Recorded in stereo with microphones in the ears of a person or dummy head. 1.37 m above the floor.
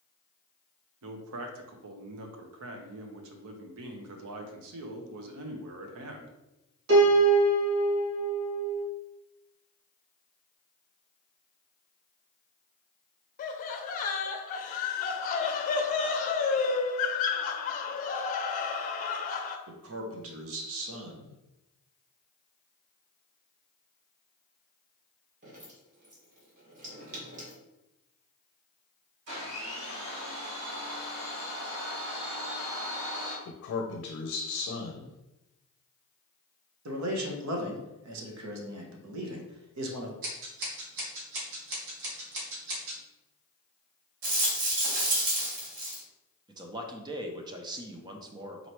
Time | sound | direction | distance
1.0 | a man speaking | 70° right (ahead or behind) | 0.7 m
6.9 | a piano | 75° right (ahead or behind) | 1.9 m
13.4 | laughter | 45° left (ahead or behind) | 0.7 m
19.7 | a man speaking | 65° right (ahead or behind) | 0.8 m
25.4 | dripping | 45° right (ahead or behind) | 1.8 m
29.3 | a blender | 55° right (ahead or behind) | 1.4 m
33.5 | a man speaking | 65° left (ahead or behind) | 0.5 m
36.9 | a man speaking | 75° right (ahead or behind) | 0.9 m
40.2 | scissors | 65° right (ahead or behind) | 1.6 m
44.2 | a rattle | 45° right (ahead or behind) | 1.8 m
46.5 | a man speaking | 25° right (ahead or behind) | 0.5 m